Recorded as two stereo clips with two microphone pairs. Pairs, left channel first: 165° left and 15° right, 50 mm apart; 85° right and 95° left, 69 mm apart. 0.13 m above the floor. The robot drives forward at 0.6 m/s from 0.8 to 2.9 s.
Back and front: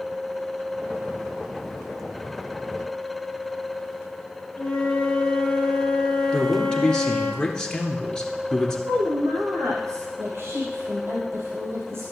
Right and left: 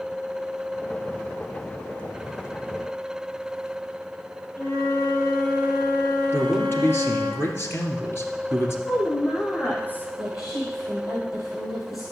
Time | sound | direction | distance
4.6 | a flute | 135° right | 1.4 m
6.3 | a man speaking | 130° right | 2 m
8.8 | a woman speaking | 25° right | 6 m
10.2 | a woman speaking | 50° right | 3.5 m